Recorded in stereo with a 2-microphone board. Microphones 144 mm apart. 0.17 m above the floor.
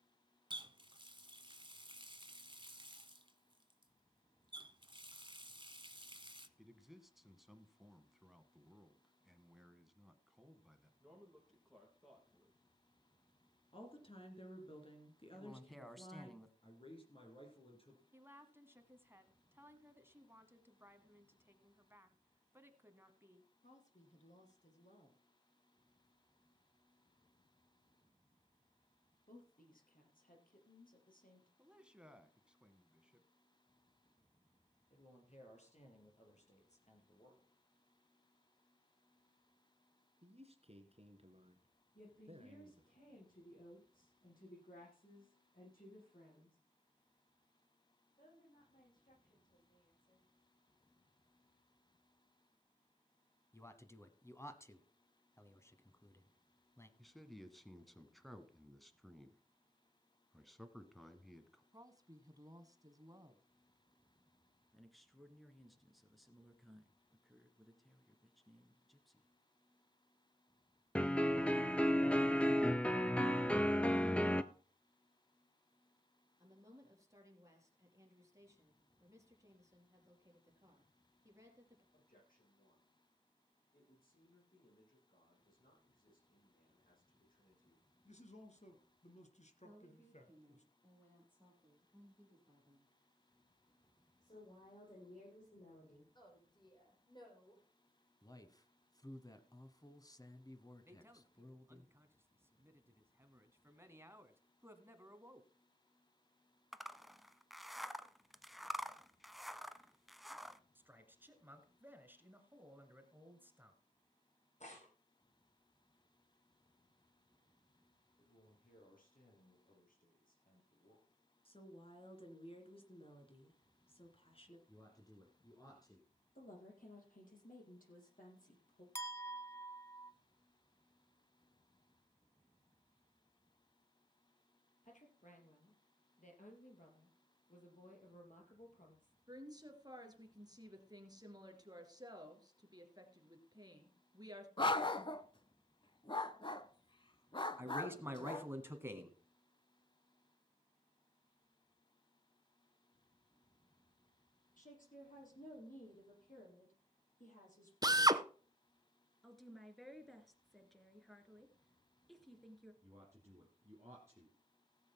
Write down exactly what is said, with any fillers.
It exists in some form throughout the world, and where it is not called by that. Norman looked at Clark thoughtfully. All the time they were building, the others came are standing with. I raised my rifle and took. He laughed and shook his head, telling her that she wanted to bribe him into taking her back, but it could not be. Crosby had lost his love. Both these cats had kittens at the same time. Alicia! Exclaimed the bishop. It will impair our standing with other states and the world. The East Cape came to mind. Yet the then years came to the oats, and to the grasses, and to the friends. Those are not my instructions, was the answer. You ought to do it. You ought to, Alyosha concluded. Lang. He said he had seen some trout in the stream. By supper time he had... Crosby had lost his love. An extraordinary instance of a similar kind occurred with a terrier bitch named Gypsy. On the moment of starting west at Andrews Station, where Mister Jameson had located the car, he read that the... Objection one. It would seem that the image of God does not exist in man as to the Trinity. This is also the most destructive effect. And went out softly, unheeded by them. So wild and weird was the melody. Oh dear, no. Life, through that awful sandy vortex, they tell of people unconsciously submitted to this hemorrhage for many hours, who have never awoke. Striped Chipmunk vanished in a hole under an old stump. It will impair our standing with other states and the world. So wild and weird was the melody, so passionate. You ought to do it. You ought to. The lover cannot paint his maiden to his fancy. Patrick Brangwell, their only brother, was a boy of remarkable promise. For insofar as we conceive a thing similar to ourselves to be affected with pain, we are... I raised my rifle and took aim. Shakespeare has no need of a pyramid. He has his... I'll do my very best, said Jerry heartily. If you think you're... You ought to do it. You ought to.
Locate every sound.
0.5 s a running tap: 35° right (ahead or behind), 0.8 m
6.6 s a man speaking: centre (ahead or behind), 1.3 m
11.0 s a man speaking: centre (ahead or behind), 5.5 m
13.7 s a woman speaking: 40° left (ahead or behind), 2.5 m
15.3 s a man speaking: centre (ahead or behind), 1.2 m
16.6 s a man speaking: 40° left (ahead or behind), 3 m
18.1 s a woman speaking: 15° right (ahead or behind), 1.3 m
23.6 s a woman speaking: 55° left (ahead or behind), 2.5 m
29.3 s a woman speaking: 70° left (ahead or behind), 4 m
31.6 s a man speaking: 5° right (ahead or behind), 1.2 m
34.9 s a man speaking: 50° left (ahead or behind), 4.5 m
40.2 s a man speaking: 45° right (ahead or behind), 2 m
42.0 s a woman speaking: 80° left, 8.5 m
48.2 s a woman speaking: 75° left (ahead or behind), 9 m
53.5 s a man speaking: 20° left (ahead or behind), 1.2 m
57.0 s a man speaking: centre (ahead or behind), 1.3 m
61.7 s a woman speaking: 25° right (ahead or behind), 1.1 m
64.7 s a man speaking: centre (ahead or behind), 2 m
71.0 s a piano: 10° left (ahead or behind), 0.6 m
76.4 s a woman speaking: 20° right (ahead or behind), 4 m
81.9 s a man speaking: 80° left, 9.5 m
88.0 s a man speaking: 55° left (ahead or behind), 2.5 m
89.6 s a woman speaking: 10° left (ahead or behind), 4.5 m
94.2 s a woman speaking: 60° left (ahead or behind), 8.5 m
96.2 s a woman speaking: 30° left (ahead or behind), 5.5 m
98.2 s a man speaking: 25° left (ahead or behind), 1.1 m
100.9 s a man speaking: 15° right (ahead or behind), 1.3 m
106.7 s a zipper: centre (ahead or behind), 0.6 m
110.8 s a man speaking: 15° right (ahead or behind), 1.8 m
114.6 s tearing paper: 55° left (ahead or behind), 9.5 m
118.2 s a man speaking: 70° left (ahead or behind), 4 m
121.5 s a woman speaking: 40° left (ahead or behind), 2.5 m
124.7 s a man speaking: 25° left (ahead or behind), 2.5 m
126.3 s a woman speaking: 70° left (ahead or behind), 7 m
128.9 s a clink: 20° left (ahead or behind), 0.9 m
134.8 s a woman speaking: 60° left (ahead or behind), 3.5 m
139.3 s a woman speaking: 25° right (ahead or behind), 2.5 m
144.6 s a dog barking: 35° left (ahead or behind), 0.6 m
147.6 s a man speaking: 15° right (ahead or behind), 1.6 m
154.6 s a woman speaking: 65° left (ahead or behind), 6 m
157.8 s a drill: 25° right (ahead or behind), 0.7 m
159.2 s a woman speaking: centre (ahead or behind), 2 m
162.8 s a man speaking: 20° right (ahead or behind), 3 m